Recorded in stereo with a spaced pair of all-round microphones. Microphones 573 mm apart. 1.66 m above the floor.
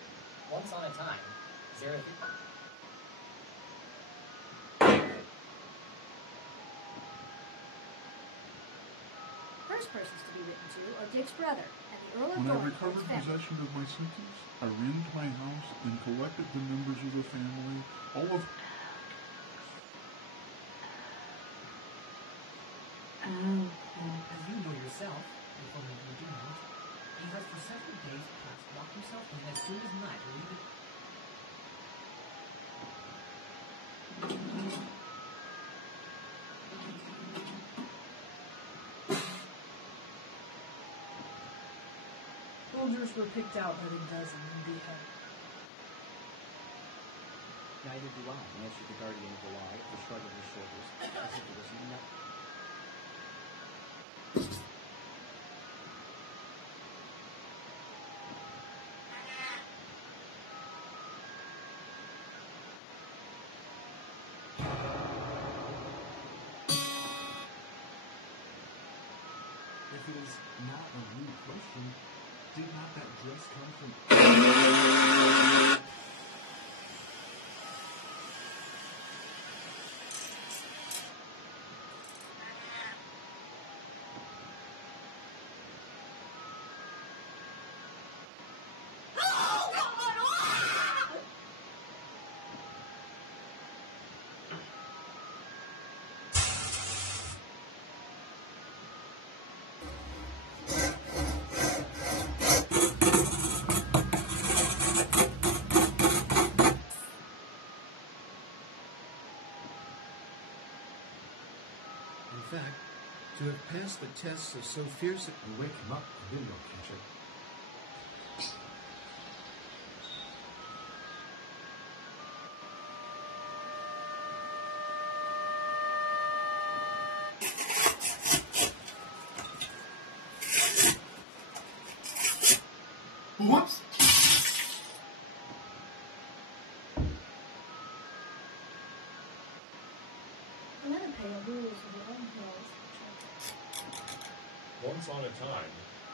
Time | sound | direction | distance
0.5 | a man speaking | 55° left (ahead or behind) | 1.0 m
2.2 | a piano | 40° right (ahead or behind) | 2 m
4.8 | hammering | centre (ahead or behind) | 0.7 m
9.7 | a woman speaking | 40° right (ahead or behind) | 0.5 m
12.3 | a man speaking | 50° right (ahead or behind) | 0.6 m
18.6 | whispering | 20° left (ahead or behind) | 0.9 m
24.3 | a man speaking | 45° right (ahead or behind) | 2.5 m
29.6 | a clink | 20° right (ahead or behind) | 1.0 m
34.1 | a drawer | 30° left (ahead or behind) | 1.0 m
39.1 | a snare drum | 5° left (ahead or behind) | 1.4 m
42.7 | a woman speaking | 60° left (ahead or behind) | 0.9 m
47.8 | a man speaking | centre (ahead or behind) | 0.6 m
51.0 | a cough | 70° right (ahead or behind) | 1.8 m
54.4 | writing | 25° left (ahead or behind) | 0.6 m
59.1 | a cat meowing | 25° right (ahead or behind) | 1.3 m
64.6 | an explosion | 75° right (ahead or behind) | 1.5 m
66.7 | a guitar | 30° left (ahead or behind) | 1.5 m
69.9 | a man speaking | 40° left (ahead or behind) | 1.1 m
74.1 | a blender | 35° left (ahead or behind) | 0.5 m
75.9 | sawing | 55° right (ahead or behind) | 2 m
80.1 | cutlery clinking | 5° left (ahead or behind) | 1.1 m
82.4 | a cat meowing | 20° left (ahead or behind) | 1.0 m
89.1 | a scream | 25° right (ahead or behind) | 2 m
94.5 | a piano | 15° left (ahead or behind) | 1.5 m
96.3 | frying | 30° right (ahead or behind) | 2.5 m
99.8 | sawing | 35° right (ahead or behind) | 1.9 m
102.7 | writing | 30° right (ahead or behind) | 0.8 m
106.9 | a dropped coin | 35° left (ahead or behind) | 1.1 m
112.3 | a man speaking | 20° right (ahead or behind) | 0.5 m
115.4 | a man speaking | 25° left (ahead or behind) | 0.9 m
118.0 | a bird | 10° left (ahead or behind) | 0.8 m
122.2 | a flute | 25° left (ahead or behind) | 1.0 m
127.4 | tearing paper | 15° right (ahead or behind) | 0.5 m
133.4 | breaking glass | 35° left (ahead or behind) | 1.0 m
137.0 | a thud | centre (ahead or behind) | 1.6 m
140.8 | a woman speaking | 35° right (ahead or behind) | 2 m
143.2 | tape being pulled | 20° left (ahead or behind) | 0.7 m
144.8 | a man speaking | 10° right (ahead or behind) | 1.4 m